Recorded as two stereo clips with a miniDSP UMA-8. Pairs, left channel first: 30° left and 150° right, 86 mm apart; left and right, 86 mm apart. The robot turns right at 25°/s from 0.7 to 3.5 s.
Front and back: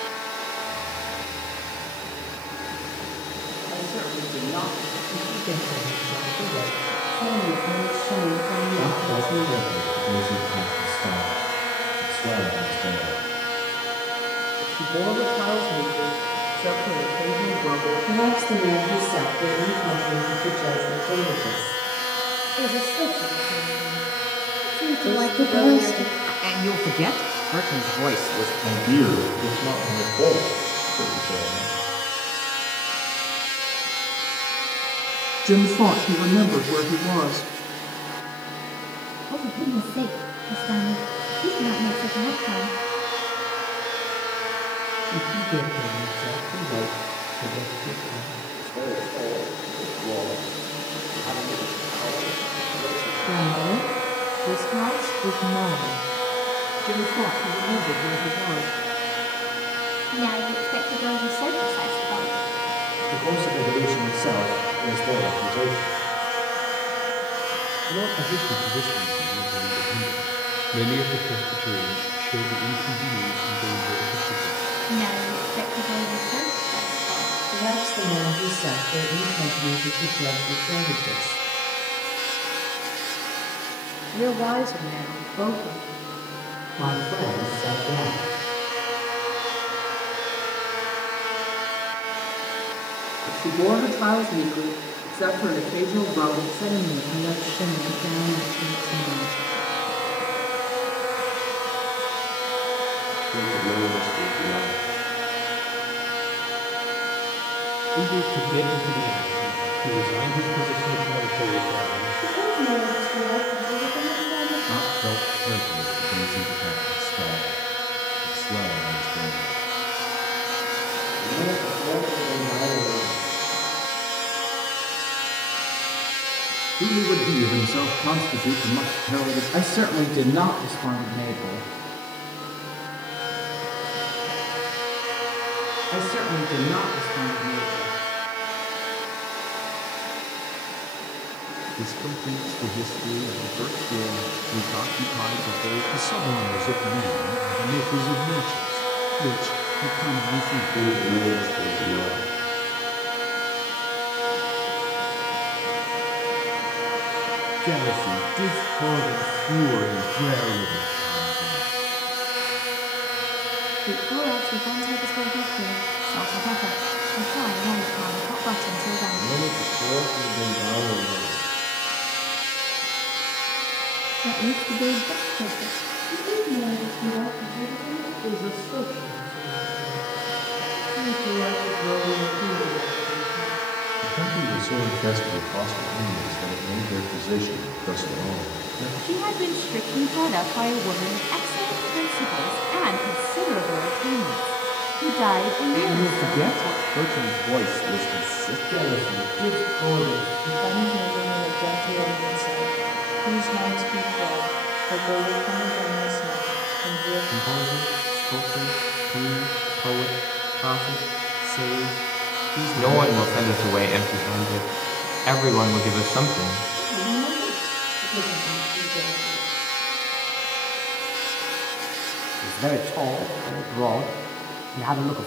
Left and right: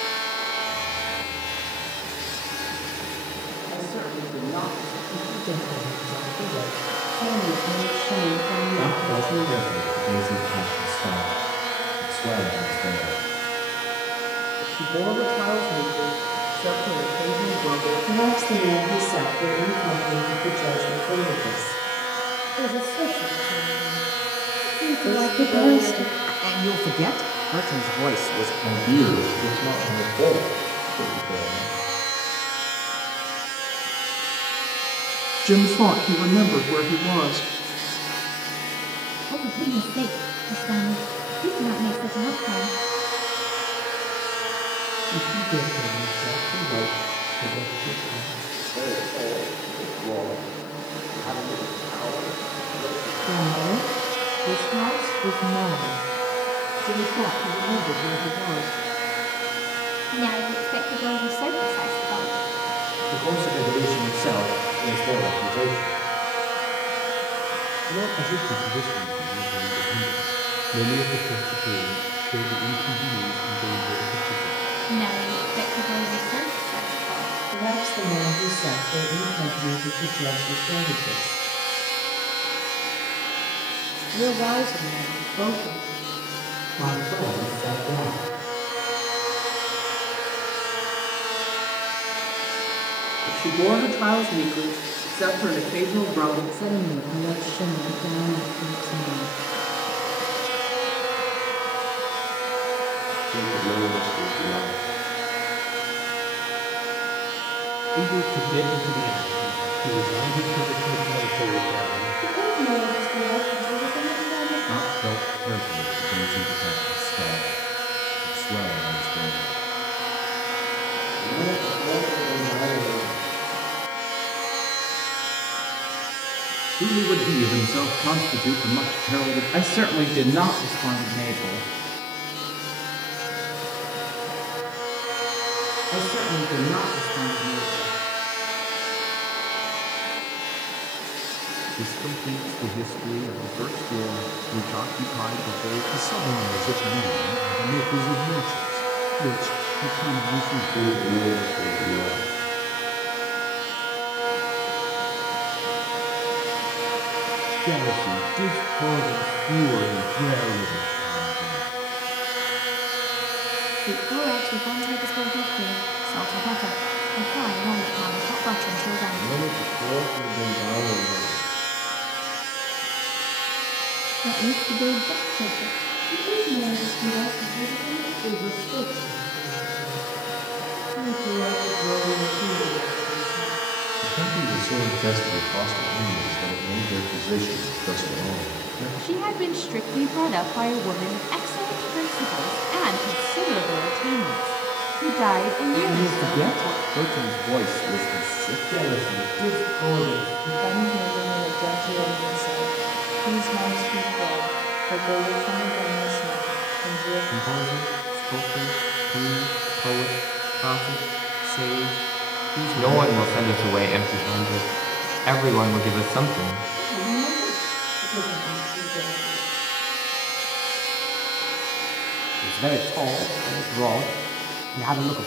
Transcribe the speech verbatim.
certainly did not think of it like that. 所以你可以说明方面的是的 music has to start swelling as well. She bore the child's nature, except for the occasional grumble. Perhaps the man who sat there incompetent to judge the fate of this. There's a switch. Like the ghost. And you'll forget? Bertram's voice was confused. It's not in his voice. Jim thought he remembered where he was. Oh, for goodness sake, Miss Diamond, please do not make such an outcry. If you get him exactly right, the rest of the time. Oh, oh, Lord. I don't know how. Grandmother, this house is mine. Jim thought he remembered where he was. Now you expect to go to the circus, I suppose. The concept of illusion itself is their reputation. Not as if the position of the independent. Many of the Presbyterians show the inconvenience and danger of the city. Now you expect to go to the circus, I suppose. Perhaps the man who sat there incompetently to judge the services. You're wiser now, both of you. My friend sat down. She bore her trials meekly, except for an occasional groan. Suddenly, I left Finley down at the smile. Eager to get into the action, he resigned his position as military chaplain. Not felt personally the daisy to have to stall. It swelled on his brain. Who would he of himself constitute the much heralded? I certainly did not respond to Mabel. I certainly did not respond to Mabel. This completes the history of the first war which occupied the whole of southern of man and the makers of nature, which he commonly thinks. Jealousy, discord, and fury dwell in it. The correct defender before his king, not Professor, and trying one at time to hot brush until done. One of the four would have been down on them. That needs to be just perfect. The ignorant is not the beautiful is a sculpture. Need to write the growing field. The country was so infested with hostile enemies that it made their position thus alone. She had been strictly brought up by a woman with excellent principles and considerable attainments, who died in years. And you forget what Bertram's voice was consistent of discordant. If anything in a gentle inside, please not speak well, but they will come and listen and hear. Composer, sculptor, painter, poet, prophet, sage. No one will send us away empty-handed. Everyone will give us something. He was very tall, very broad, and had a look of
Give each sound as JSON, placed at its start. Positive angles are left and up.
{"t": 3.7, "sound": "a woman speaking", "azimuth_deg": 100, "distance_m": 7.0}
{"t": 5.1, "sound": "a man speaking", "azimuth_deg": -65, "distance_m": 3.5}
{"t": 7.1, "sound": "a woman speaking", "azimuth_deg": 165, "distance_m": 5.0}
{"t": 8.8, "sound": "a man speaking", "azimuth_deg": -175, "distance_m": 5.5}
{"t": 14.6, "sound": "a woman speaking", "azimuth_deg": -100, "distance_m": 3.5}
{"t": 18.1, "sound": "a woman speaking", "azimuth_deg": 140, "distance_m": 8.0}
{"t": 22.6, "sound": "a woman speaking", "azimuth_deg": 85, "distance_m": 3.0}
{"t": 25.1, "sound": "a woman speaking", "azimuth_deg": 60, "distance_m": 2.0}
{"t": 26.4, "sound": "a man speaking", "azimuth_deg": -75, "distance_m": 1.3}
{"t": 28.6, "sound": "a man speaking", "azimuth_deg": 100, "distance_m": 5.5}
{"t": 35.5, "sound": "a woman speaking", "azimuth_deg": -175, "distance_m": 1.6}
{"t": 39.3, "sound": "a woman speaking", "azimuth_deg": -130, "distance_m": 1.8}
{"t": 45.1, "sound": "a man speaking", "azimuth_deg": 150, "distance_m": 4.5}
{"t": 48.5, "sound": "a man speaking", "azimuth_deg": -165, "distance_m": 8.5}
{"t": 53.3, "sound": "a woman speaking", "azimuth_deg": -70, "distance_m": 1.8}
{"t": 56.8, "sound": "a woman speaking", "azimuth_deg": -95, "distance_m": 1.9}
{"t": 60.1, "sound": "a woman speaking", "azimuth_deg": 65, "distance_m": 1.5}
{"t": 63.1, "sound": "a man speaking", "azimuth_deg": -160, "distance_m": 7.0}
{"t": 67.9, "sound": "a man speaking", "azimuth_deg": -65, "distance_m": 3.0}
{"t": 74.9, "sound": "a woman speaking", "azimuth_deg": 165, "distance_m": 1.6}
{"t": 77.5, "sound": "a woman speaking", "azimuth_deg": 125, "distance_m": 3.5}
{"t": 84.1, "sound": "a woman speaking", "azimuth_deg": -100, "distance_m": 3.5}
{"t": 86.8, "sound": "a man speaking", "azimuth_deg": 85, "distance_m": 5.5}
{"t": 93.3, "sound": "a woman speaking", "azimuth_deg": 15, "distance_m": 1.8}
{"t": 96.5, "sound": "a woman speaking", "azimuth_deg": 95, "distance_m": 3.0}
{"t": 103.3, "sound": "a man speaking", "azimuth_deg": 160, "distance_m": 5.0}
{"t": 108.0, "sound": "a man speaking", "azimuth_deg": -130, "distance_m": 4.0}
{"t": 112.2, "sound": "a woman speaking", "azimuth_deg": 140, "distance_m": 7.5}
{"t": 114.7, "sound": "a man speaking", "azimuth_deg": 55, "distance_m": 1.8}
{"t": 121.2, "sound": "a man speaking", "azimuth_deg": 90, "distance_m": 6.5}
{"t": 126.8, "sound": "a man speaking", "azimuth_deg": 25, "distance_m": 1.6}
{"t": 129.5, "sound": "a woman speaking", "azimuth_deg": -165, "distance_m": 2.5}
{"t": 135.9, "sound": "a woman speaking", "azimuth_deg": 125, "distance_m": 4.0}
{"t": 141.8, "sound": "a man speaking", "azimuth_deg": -140, "distance_m": 1.6}
{"t": 145.9, "sound": "a man speaking", "azimuth_deg": 110, "distance_m": 1.4}
{"t": 150.7, "sound": "a man speaking", "azimuth_deg": 85, "distance_m": 9.0}
{"t": 157.6, "sound": "a man speaking", "azimuth_deg": 85, "distance_m": 1.6}
{"t": 163.9, "sound": "a woman speaking", "azimuth_deg": 0, "distance_m": 1.5}
{"t": 169.1, "sound": "a man speaking", "azimuth_deg": 145, "distance_m": 3.0}
{"t": 174.2, "sound": "a woman speaking", "azimuth_deg": -115, "distance_m": 3.0}
{"t": 176.1, "sound": "a woman speaking", "azimuth_deg": -145, "distance_m": 6.5}
{"t": 178.2, "sound": "a woman speaking", "azimuth_deg": 105, "distance_m": 6.5}
{"t": 184.0, "sound": "a man speaking", "azimuth_deg": -125, "distance_m": 4.0}
{"t": 189.0, "sound": "a woman speaking", "azimuth_deg": -150, "distance_m": 1.1}
{"t": 195.7, "sound": "a man speaking", "azimuth_deg": -105, "distance_m": 3.0}
{"t": 198.7, "sound": "a man speaking", "azimuth_deg": 140, "distance_m": 7.0}
{"t": 200.6, "sound": "a woman speaking", "azimuth_deg": -140, "distance_m": 5.0}
{"t": 207.3, "sound": "a man speaking", "azimuth_deg": -125, "distance_m": 1.6}
{"t": 212.8, "sound": "a man speaking", "azimuth_deg": -30, "distance_m": 1.4}
{"t": 216.8, "sound": "a woman speaking", "azimuth_deg": -175, "distance_m": 8.0}
{"t": 222.4, "sound": "a man speaking", "azimuth_deg": -125, "distance_m": 1.2}